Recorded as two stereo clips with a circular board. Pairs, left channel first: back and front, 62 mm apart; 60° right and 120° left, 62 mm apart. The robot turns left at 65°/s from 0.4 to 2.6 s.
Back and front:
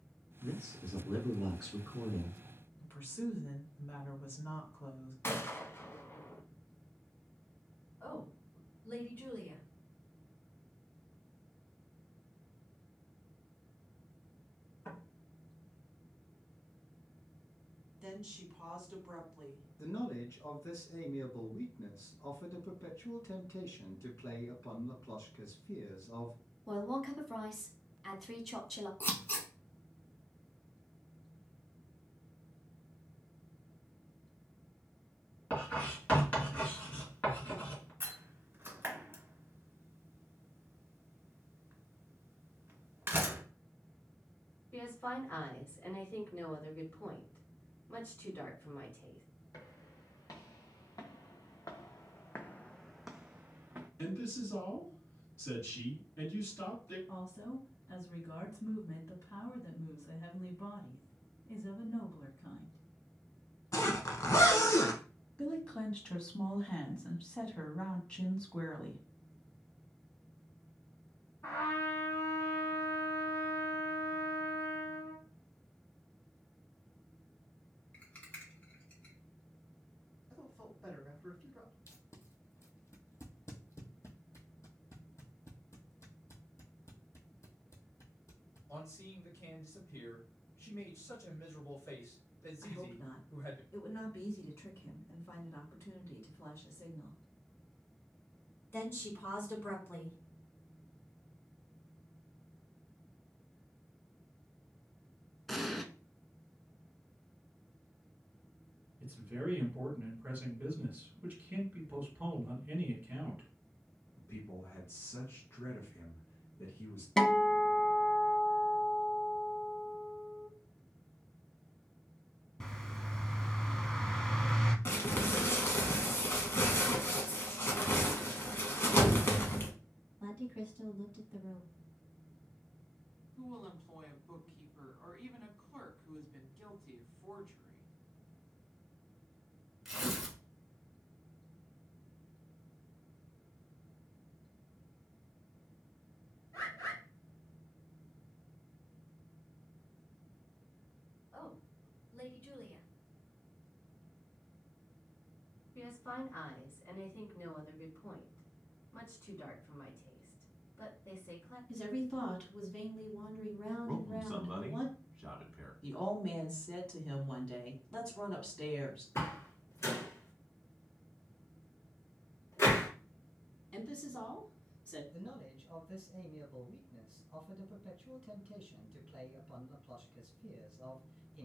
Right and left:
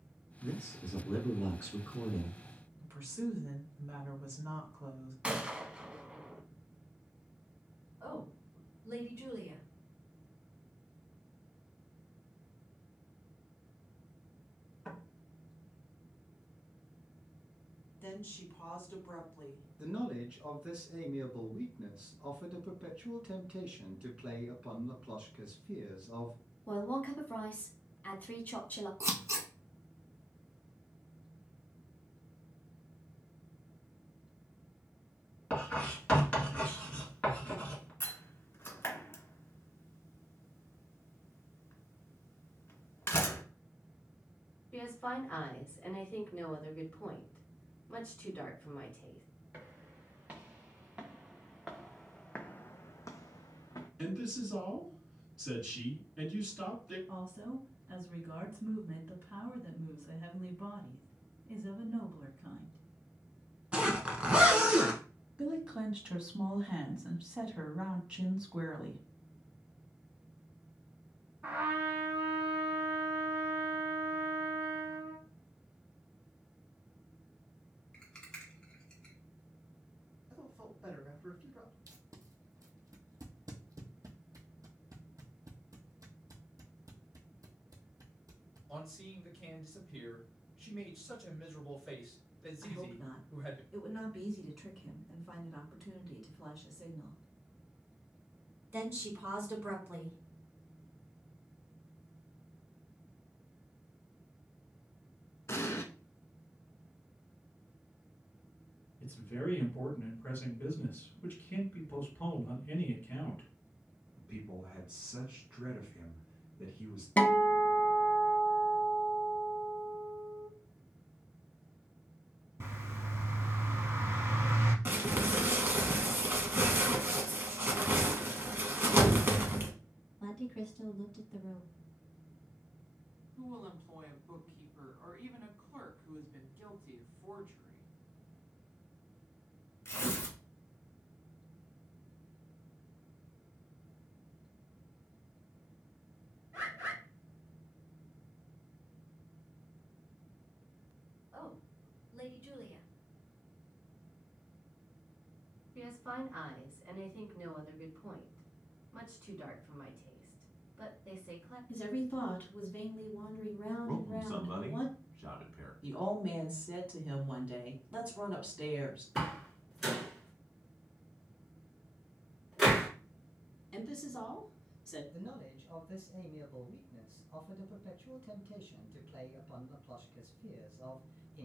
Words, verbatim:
This is a LibriVox recording. For Susan, the matter was not closed. Oh, Lady Julia. Then she paused abruptly. The knowledge of this amiable weakness offered a perpetual temptation to play upon Laploshka's fears of... Boil one cup of rice, add three chopped chili... She has fine eyes, and I think no other good point. Much too dark for my taste. And this is all? Said she, and you stopped there. Also, as regards movement, the power that moves the heavenly bodies is of a nobler kind. Billy clenched her small hands and set her round chin squarely. Better after a few drops. On seeing the can disappear, she made such a miserable face that Zizi, I hope not. who had been... It would not be easy to trick him and find an opportunity to flash a signal. Then she paused abruptly. It's very important and pressing business, which can't be postponed on any account. People had such dread of him that he was... Monte Cristo looked at the room. Who will employ a bookkeeper or even a clerk who has been guilty of forgery? Oh, Lady Julia. She has fine eyes, and I think no other good point. Much too dark for my taste. But they say clever. His every thought was vainly wandering round and round. Somebody, what? Shouted Pear. The old man said to him one day, "Let's run upstairs." And this is all? Said the knowledge of this amiable weakness offered a perpetual temptation to play upon Laploshka's fears of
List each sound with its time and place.
0.4 s a man speaking: 10° right, 2 m; by 2.4 s 140° right, 2 m
2.8 s a woman speaking: 145° left, 1.5 m
5.2 s a gunshot: 175° right, 0.5 m
8.0 s a woman speaking: 140° left, 1.8 m
14.8 s knocking: 145° right, 1.2 m
18.0 s a woman speaking: 65° right, 1.7 m
19.8 s a man speaking: 170° right, 1.6 m
26.7 s a woman speaking: 90° right, 1.2 m
29.0 s scissors: 135° left, 0.9 m
35.5 s writing: 125° right, 2 m
38.0 s a door slam: 35° right, 1.6 m
44.7 s a woman speaking: 135° right, 2 m
49.5 s footsteps: straight behind, 1.8 m; by 53.9 s 55° right, 0.8 m
54.0 s a man speaking: 160° right, 2.5 m
57.1 s a woman speaking: 170° left, 2.5 m
63.7 s a zipper: 170° right, 0.7 m
65.4 s a woman speaking: 150° left, 1.0 m
71.4 s a trumpet: 170° left, 1.8 m
77.9 s a rattle: 130° right, 1.6 m
80.3 s a man speaking: 125° left, 1.6 m
81.9 s tape being pulled: 140° left, 1.0 m
88.7 s a man speaking: 150° right, 2.5 m
92.6 s a woman speaking: 150° right, 2 m
98.7 s a woman speaking: 155° left, 1.9 m
105.5 s an explosion: 90° right, 0.6 m
109.0 s a man speaking: 30° right, 1.9 m
114.2 s a man speaking: 175° right, 1.4 m
117.2 s a guitar: 105° right, 0.5 m
122.6 s a bird: 105° left, 0.6 m
124.8 s crumpling: 155° left, 0.8 m
130.2 s a woman speaking: 15° left, 1.5 m
133.4 s a woman speaking: 100° left, 1.2 m
139.8 s tearing paper: 85° right, 1.4 m
146.5 s a bird: 175° left, 2 m
151.3 s a woman speaking: 140° left, 1.8 m
155.8 s a woman speaking: 175° left, 2 m
161.7 s a woman speaking: 105° right, 1.8 m
163.8 s a man speaking: 60° left, 1.7 m
165.8 s a woman speaking: 130° left, 1.5 m
169.2 s a door slam: 150° right, 2 m
173.7 s a man speaking: 130° right, 1.4 m
175.1 s a man speaking: 85° left, 1.7 m